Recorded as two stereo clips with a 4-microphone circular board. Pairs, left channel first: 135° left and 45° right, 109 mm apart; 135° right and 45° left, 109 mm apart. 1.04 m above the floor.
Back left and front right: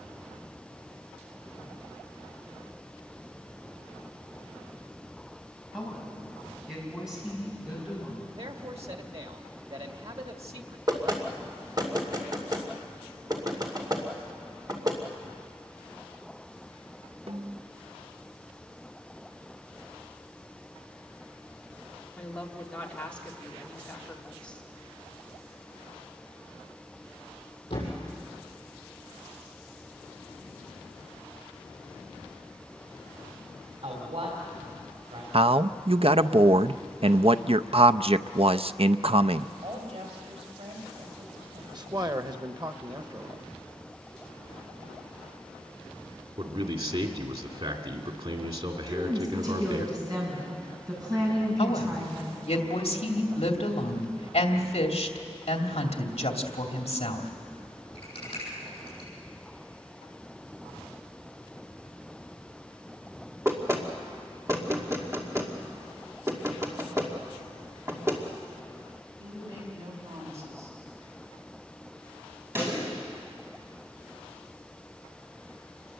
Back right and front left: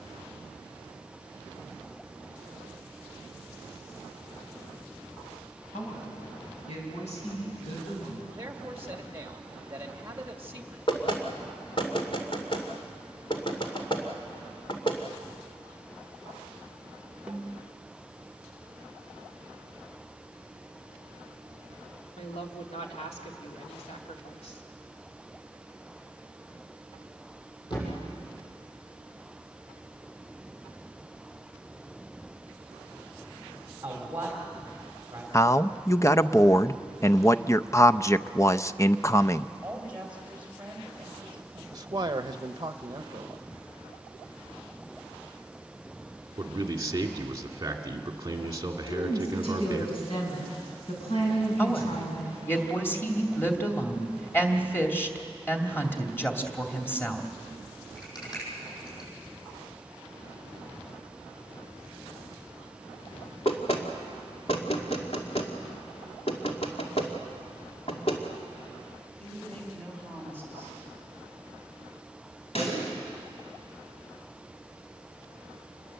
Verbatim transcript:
Therefore set it down, that a habit of secrecy. And love would not ask of you any sacrifice. How you got aboard and what your object was in coming. The squire has been talking after all. What really saved you was the fact that you proclaimed yourself a heretic and a barbarian. However, yet was he lived alone, and fished and hunted just for himself.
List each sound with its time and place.
5.7 s a woman speaking: 135° right, 8 m; by 8.2 s 125° right, 10.5 m
8.3 s a man speaking: 25° right, 2 m
10.9 s knocking: 95° right, 2.5 m
17.3 s a snare drum: 30° right, 1.5 m
22.2 s a woman speaking: 145° right, 3 m
27.7 s a thud: straight behind, 7.5 m
33.8 s a man speaking: 30° right, 3.5 m
35.3 s a man speaking: 75° right, 0.6 m
39.6 s a woman speaking: 30° right, 5 m
41.7 s a man speaking: straight ahead, 1.1 m
46.4 s a man speaking: 15° right, 2.5 m
48.9 s a woman speaking: 100° right, 8.5 m
51.6 s a woman speaking: 155° left, 2.5 m
58.0 s a rattle: 175° left, 8 m
63.5 s knocking: 110° right, 2.5 m
69.2 s a woman speaking: 60° right, 8.5 m
72.5 s a pop: 115° right, 6.5 m